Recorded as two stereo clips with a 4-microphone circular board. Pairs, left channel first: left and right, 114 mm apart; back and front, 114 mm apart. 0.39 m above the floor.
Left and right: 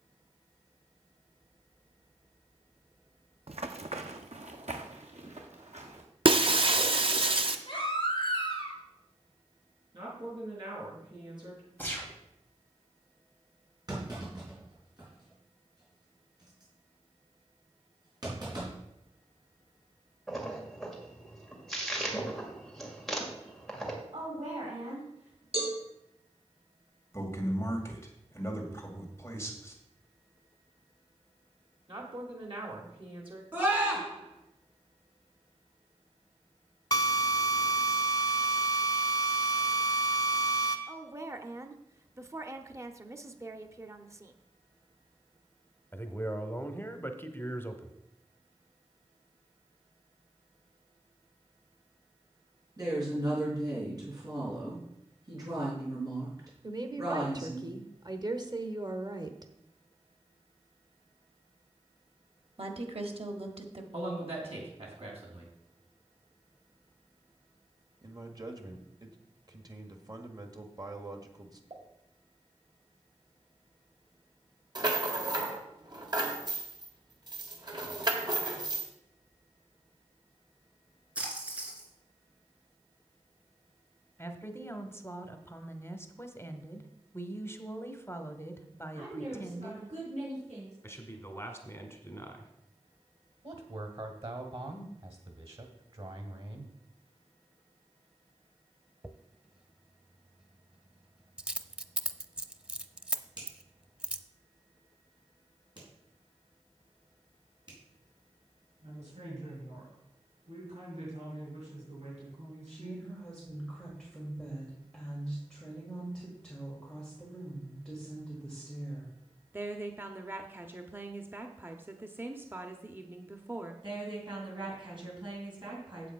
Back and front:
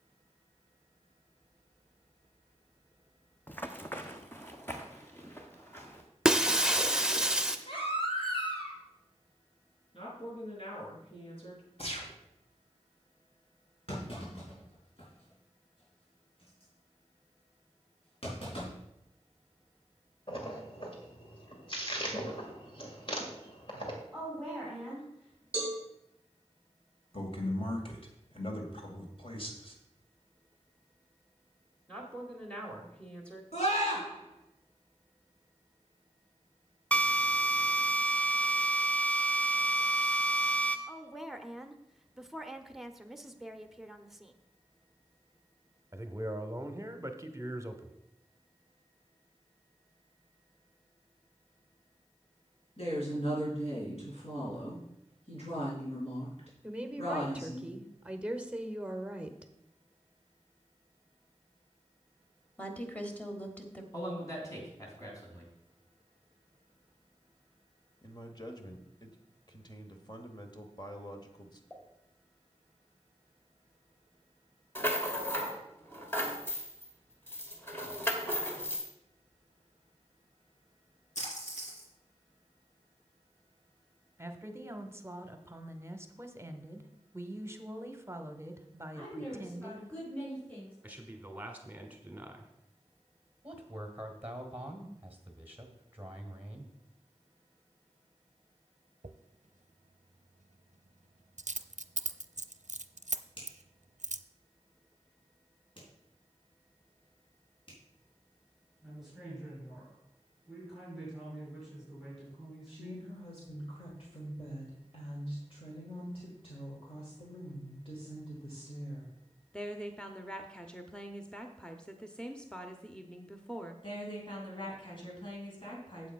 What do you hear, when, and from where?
3.5 s running footsteps: 110° right, 0.7 m
6.2 s breaking glass: 80° right, 0.6 m
7.7 s a baby crying: 140° left, 2.5 m
9.9 s a woman speaking: 140° right, 5 m
11.8 s a gunshot: 165° left, 2.5 m
13.9 s a clunk: 145° right, 4.5 m
20.3 s a splash: straight behind, 2.0 m
24.1 s a woman speaking: 95° right, 2.5 m
25.5 s a cowbell: 75° right, 3 m
27.1 s a man speaking: 155° left, 2 m
31.9 s a woman speaking: 105° right, 1.9 m
33.5 s a scream: 165° right, 4 m
36.9 s a drill: 110° left, 0.8 m
40.9 s a woman speaking: 85° right, 0.8 m
45.9 s a man speaking: 35° left, 0.8 m
52.8 s a woman speaking: 145° right, 5 m
56.6 s a woman speaking: 70° right, 1.1 m
62.6 s a woman speaking: 105° right, 1.4 m
63.9 s a man speaking: 120° right, 3.5 m
68.0 s a man speaking: 135° right, 1.3 m
71.7 s a pop: 105° right, 2.0 m
74.8 s a rattle: 115° right, 1.6 m
81.2 s a splash: 170° right, 2.5 m
84.2 s a woman speaking: 40° left, 0.9 m
89.0 s a woman speaking: 105° right, 4.5 m
90.8 s a man speaking: 55° left, 1.4 m
93.4 s a man speaking: 70° right, 1.6 m
99.0 s a dropped coin: 10° right, 0.5 m
103.4 s a finger snap: 135° right, 4 m
108.8 s a woman speaking: 85° right, 6 m
112.7 s a woman speaking: 175° left, 2.0 m
119.5 s a woman speaking: 110° right, 0.8 m
123.8 s a woman speaking: 135° right, 4 m